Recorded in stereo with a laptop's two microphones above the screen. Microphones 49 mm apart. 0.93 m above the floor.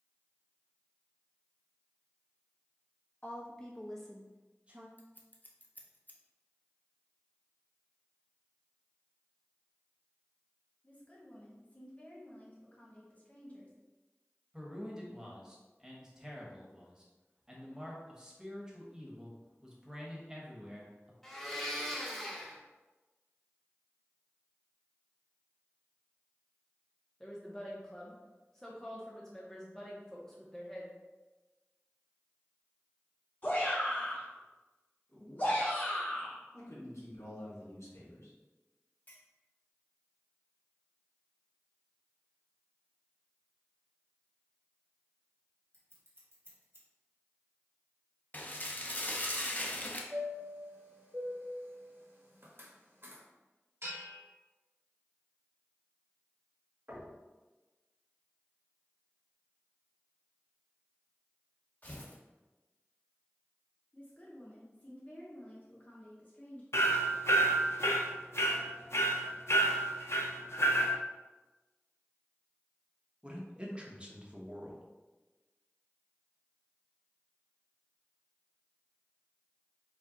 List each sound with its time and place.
3.2 s a woman speaking: 30° left (ahead or behind), 1.2 m; by 4.9 s 35° right (ahead or behind), 0.8 m
5.0 s scissors: 40° left (ahead or behind), 0.5 m
10.8 s a woman speaking: 30° left (ahead or behind), 1.0 m
14.5 s a man speaking: 15° right (ahead or behind), 1.4 m
21.2 s a blender: 5° left (ahead or behind), 1.1 m
27.2 s a woman speaking: 10° left (ahead or behind), 0.8 m
33.4 s a shout: 25° left (ahead or behind), 2 m
36.5 s a man speaking: 75° left (ahead or behind), 2 m
39.1 s a clink: 40° left (ahead or behind), 1.6 m
45.7 s scissors: 55° right (ahead or behind), 1.6 m
48.3 s dishes clattering: 35° left (ahead or behind), 0.8 m
50.1 s a chime: 50° right (ahead or behind), 1.3 m
53.8 s a bell: 60° right (ahead or behind), 1.6 m
56.9 s knocking: 45° right (ahead or behind), 1.5 m
61.8 s tearing paper: 40° left (ahead or behind), 2 m
63.9 s a woman speaking: 30° left (ahead or behind), 0.8 m
66.7 s hammering: 60° left (ahead or behind), 0.7 m
73.2 s a man speaking: 25° right (ahead or behind), 1.0 m